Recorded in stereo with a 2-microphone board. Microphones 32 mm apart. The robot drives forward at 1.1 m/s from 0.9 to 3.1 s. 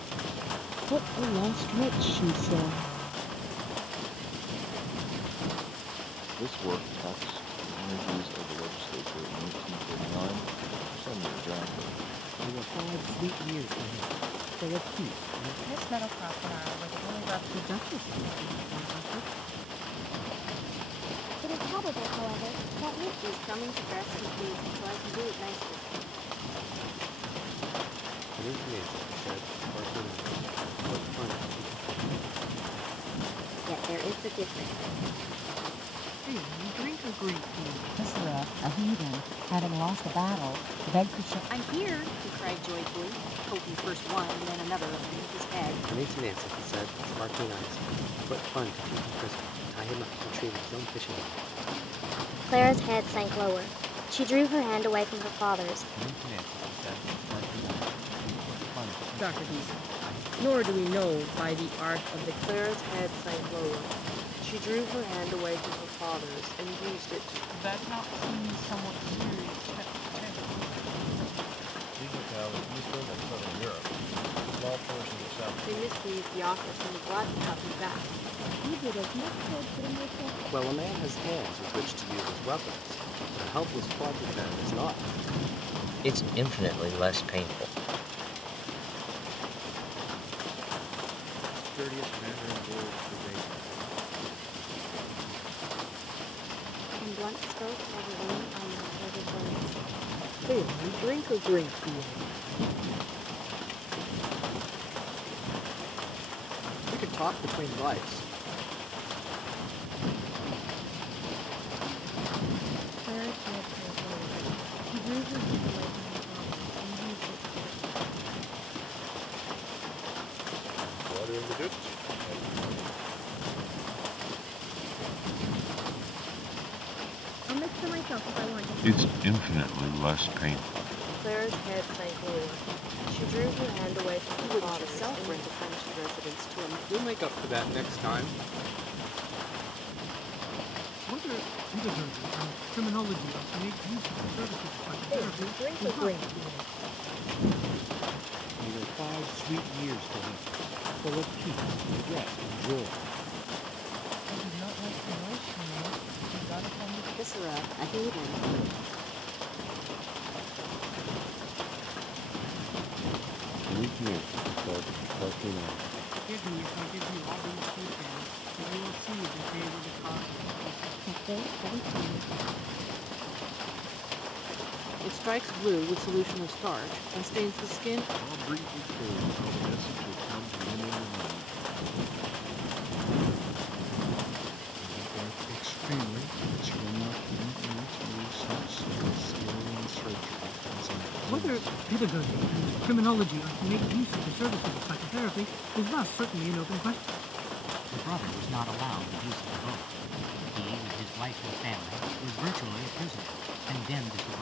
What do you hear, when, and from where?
0.9 s a woman speaking: 5° right (ahead or behind); by 2.9 s 10° right (ahead or behind)
6.4 s a man speaking: 20° right (ahead or behind)
12.4 s a man speaking: 80° right
15.7 s a woman speaking: 30° right (ahead or behind)
17.5 s a woman speaking: 75° right (ahead or behind)
21.4 s a woman speaking: 30° right (ahead or behind)
23.2 s a woman speaking: 15° right (ahead or behind)
28.4 s a man speaking: 10° right (ahead or behind)
33.7 s a woman speaking: centre (ahead or behind)
36.3 s a woman speaking: 65° right (ahead or behind)
38.0 s a woman speaking: 25° right (ahead or behind)
41.5 s a woman speaking: 20° left (ahead or behind)
45.9 s a man speaking: 25° left (ahead or behind)
52.5 s a woman speaking: centre (ahead or behind)
56.0 s a man speaking: 55° right (ahead or behind)
59.2 s a man speaking: 10° right (ahead or behind)
62.4 s a woman speaking: 20° left (ahead or behind)
67.5 s a woman speaking: 30° left (ahead or behind)
72.0 s a man speaking: 35° left (ahead or behind)
75.7 s a woman speaking: 35° right (ahead or behind)
78.6 s a woman speaking: 50° left (ahead or behind)
80.5 s a man speaking: 10° left (ahead or behind)
86.0 s a man speaking: 15° left (ahead or behind)
91.5 s a man speaking: 20° right (ahead or behind)
97.0 s a woman speaking: 25° right (ahead or behind)
100.5 s a woman speaking: 40° right (ahead or behind)
106.9 s a man speaking: 20° left (ahead or behind)
113.0 s a woman speaking: 75° right (ahead or behind)
120.9 s a man speaking: 10° right (ahead or behind)
127.5 s a woman speaking: 80° right
128.8 s a man speaking: 55° right (ahead or behind)
131.2 s a woman speaking: 30° left (ahead or behind)
134.4 s a woman speaking: 10° left (ahead or behind)
136.9 s a man speaking: 15° right (ahead or behind)
141.1 s a man speaking: 60° left (ahead or behind)
145.1 s a woman speaking: 5° left (ahead or behind)
148.6 s a man speaking: 10° left (ahead or behind)
154.3 s a woman speaking: 20° right (ahead or behind)
157.2 s a woman speaking: 20° right (ahead or behind)
163.7 s a man speaking: 55° right (ahead or behind)
166.2 s a man speaking: 45° right (ahead or behind)
171.1 s a woman speaking: 75° right (ahead or behind)
175.0 s a woman speaking: 15° right (ahead or behind)
178.2 s a man speaking: 45° left (ahead or behind)
184.8 s a man speaking: 5° right (ahead or behind)
191.3 s a man speaking: 75° left (ahead or behind)
197.9 s a man speaking: 15° right (ahead or behind)